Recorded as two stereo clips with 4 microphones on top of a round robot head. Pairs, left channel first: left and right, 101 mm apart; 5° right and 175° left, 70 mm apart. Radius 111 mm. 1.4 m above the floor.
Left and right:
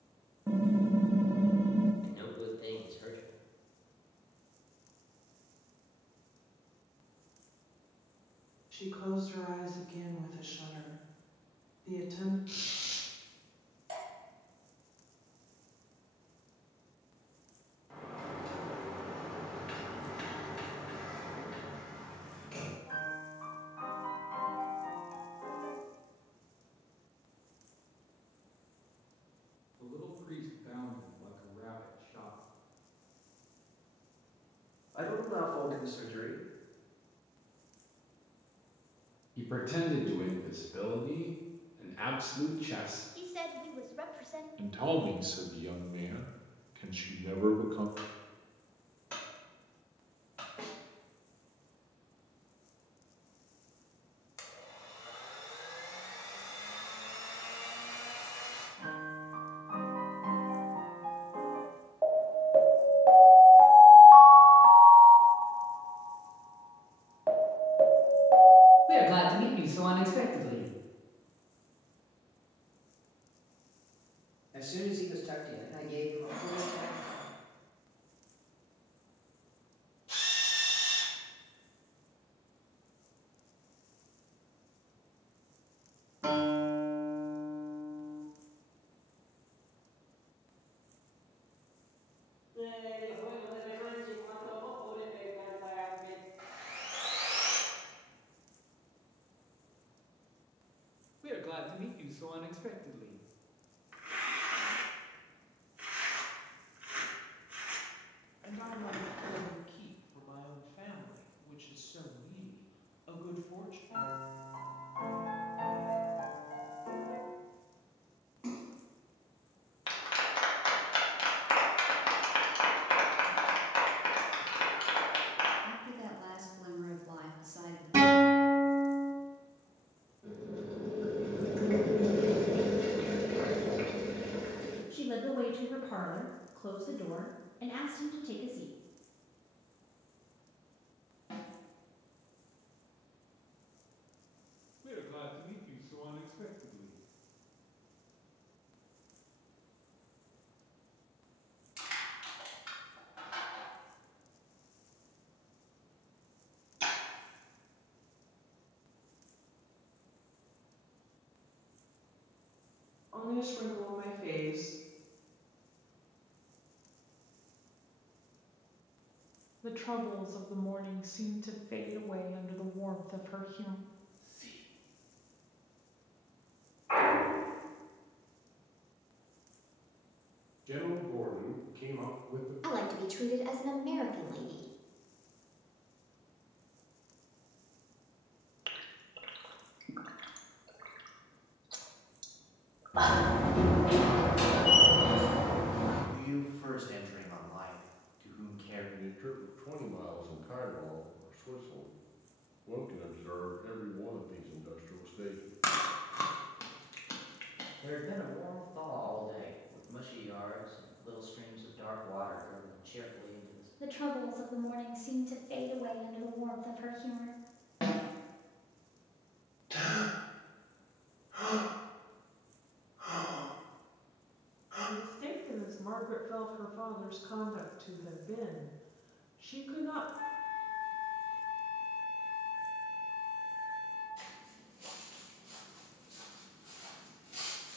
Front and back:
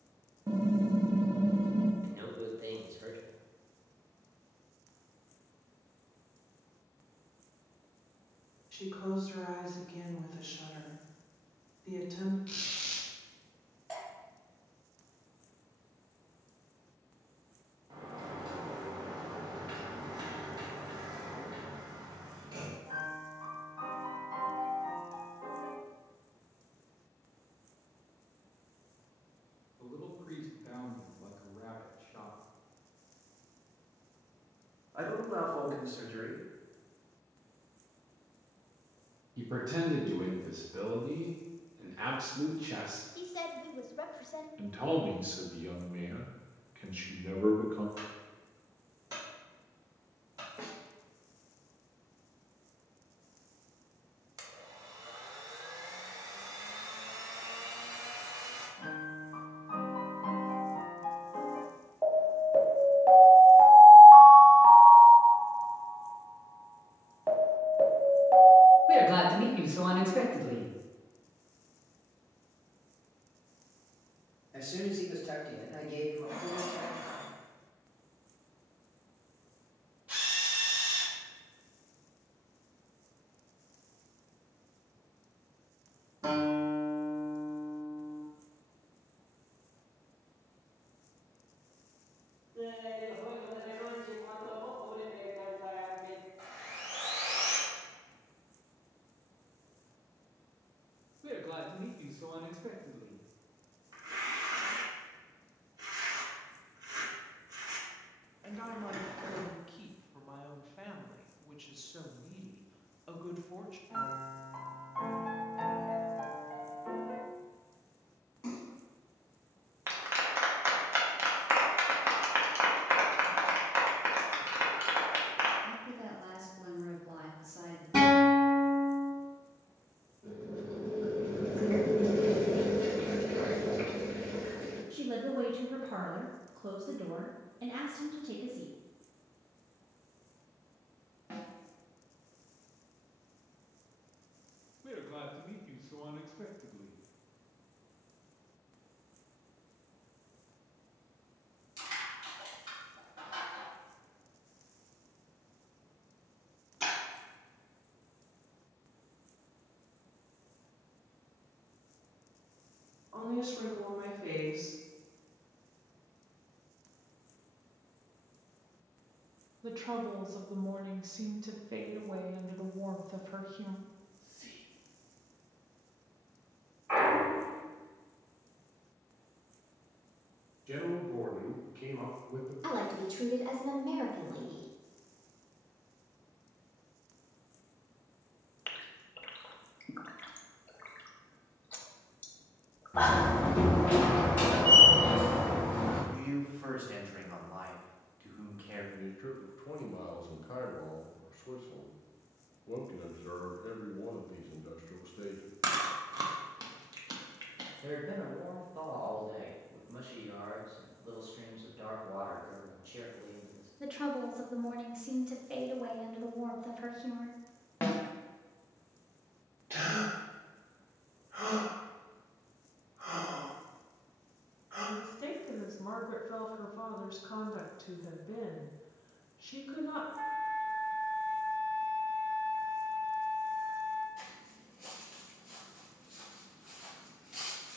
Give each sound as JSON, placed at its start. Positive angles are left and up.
{"t": 0.5, "sound": "typing on a keyboard", "azimuth_deg": -155, "distance_m": 0.8}
{"t": 2.0, "sound": "a man speaking", "azimuth_deg": 135, "distance_m": 0.9}
{"t": 8.7, "sound": "a woman speaking", "azimuth_deg": 75, "distance_m": 1.7}
{"t": 12.5, "sound": "a squeak", "azimuth_deg": 65, "distance_m": 0.9}
{"t": 13.9, "sound": "dripping", "azimuth_deg": -115, "distance_m": 1.4}
{"t": 17.9, "sound": "a sliding door", "azimuth_deg": 170, "distance_m": 0.8}
{"t": 22.9, "sound": "a piano", "azimuth_deg": 160, "distance_m": 1.6}
{"t": 29.8, "sound": "a man speaking", "azimuth_deg": 60, "distance_m": 2.0}
{"t": 34.9, "sound": "a man speaking", "azimuth_deg": 125, "distance_m": 1.4}
{"t": 39.4, "sound": "a man speaking", "azimuth_deg": 155, "distance_m": 0.7}
{"t": 43.1, "sound": "a woman speaking", "azimuth_deg": -5, "distance_m": 0.5}
{"t": 44.6, "sound": "a man speaking", "azimuth_deg": -120, "distance_m": 0.6}
{"t": 48.0, "sound": "a clunk", "azimuth_deg": 160, "distance_m": 1.6}
{"t": 50.6, "sound": "a snare drum", "azimuth_deg": 155, "distance_m": 1.9}
{"t": 54.4, "sound": "a blender", "azimuth_deg": 145, "distance_m": 0.8}
{"t": 58.8, "sound": "a piano", "azimuth_deg": -25, "distance_m": 0.6}
{"t": 62.0, "sound": "an alarm", "azimuth_deg": -150, "distance_m": 1.2}
{"t": 68.9, "sound": "a man speaking", "azimuth_deg": 105, "distance_m": 1.8}
{"t": 74.5, "sound": "a man speaking", "azimuth_deg": 85, "distance_m": 1.9}
{"t": 76.2, "sound": "a rattle", "azimuth_deg": 135, "distance_m": 2.0}
{"t": 80.1, "sound": "a drill", "azimuth_deg": 110, "distance_m": 1.8}
{"t": 86.2, "sound": "a guitar", "azimuth_deg": -155, "distance_m": 1.0}
{"t": 92.5, "sound": "laughter", "azimuth_deg": 140, "distance_m": 1.7}
{"t": 96.4, "sound": "sawing", "azimuth_deg": -165, "distance_m": 0.9}
{"t": 101.2, "sound": "a man speaking", "azimuth_deg": -175, "distance_m": 1.0}
{"t": 103.9, "sound": "tearing paper", "azimuth_deg": -165, "distance_m": 0.7}
{"t": 108.4, "sound": "a woman speaking", "azimuth_deg": 85, "distance_m": 0.7}
{"t": 113.9, "sound": "a piano", "azimuth_deg": 90, "distance_m": 0.9}
{"t": 118.4, "sound": "a splash", "azimuth_deg": 10, "distance_m": 0.9}
{"t": 119.9, "sound": "a clap", "azimuth_deg": 125, "distance_m": 0.8}
{"t": 125.6, "sound": "a woman speaking", "azimuth_deg": -140, "distance_m": 0.7}
{"t": 127.9, "sound": "a guitar", "azimuth_deg": -140, "distance_m": 1.1}
{"t": 130.2, "sound": "boiling", "azimuth_deg": -170, "distance_m": 1.7}
{"t": 134.9, "sound": "a woman speaking", "azimuth_deg": 155, "distance_m": 0.5}
{"t": 141.3, "sound": "a snare drum", "azimuth_deg": 120, "distance_m": 1.7}
{"t": 144.8, "sound": "a man speaking", "azimuth_deg": 90, "distance_m": 0.7}
{"t": 151.8, "sound": "crushing", "azimuth_deg": -170, "distance_m": 1.3}
{"t": 156.8, "sound": "breaking glass", "azimuth_deg": -100, "distance_m": 1.6}
{"t": 163.1, "sound": "a woman speaking", "azimuth_deg": -175, "distance_m": 1.3}
{"t": 169.6, "sound": "a woman speaking", "azimuth_deg": 155, "distance_m": 0.6}
{"t": 173.9, "sound": "whispering", "azimuth_deg": 150, "distance_m": 1.7}
{"t": 176.9, "sound": "a clunk", "azimuth_deg": 115, "distance_m": 1.9}
{"t": 180.7, "sound": "a man speaking", "azimuth_deg": -145, "distance_m": 1.1}
{"t": 182.6, "sound": "a woman speaking", "azimuth_deg": 180, "distance_m": 1.2}
{"t": 188.7, "sound": "a gasp", "azimuth_deg": -65, "distance_m": 0.6}
{"t": 192.9, "sound": "a door slam", "azimuth_deg": 55, "distance_m": 0.9}
{"t": 196.1, "sound": "a man speaking", "azimuth_deg": 115, "distance_m": 1.3}
{"t": 198.9, "sound": "a man speaking", "azimuth_deg": 10, "distance_m": 0.5}
{"t": 205.6, "sound": "chewing", "azimuth_deg": 150, "distance_m": 0.5}
{"t": 207.8, "sound": "a man speaking", "azimuth_deg": 135, "distance_m": 1.1}
{"t": 213.8, "sound": "a woman speaking", "azimuth_deg": 95, "distance_m": 1.2}
{"t": 217.8, "sound": "a snare drum", "azimuth_deg": 45, "distance_m": 1.0}
{"t": 219.7, "sound": "a gasp", "azimuth_deg": 125, "distance_m": 1.9}
{"t": 224.9, "sound": "a woman speaking", "azimuth_deg": 20, "distance_m": 0.8}
{"t": 230.2, "sound": "a flute", "azimuth_deg": 105, "distance_m": 0.6}
{"t": 234.2, "sound": "footsteps", "azimuth_deg": -105, "distance_m": 1.5}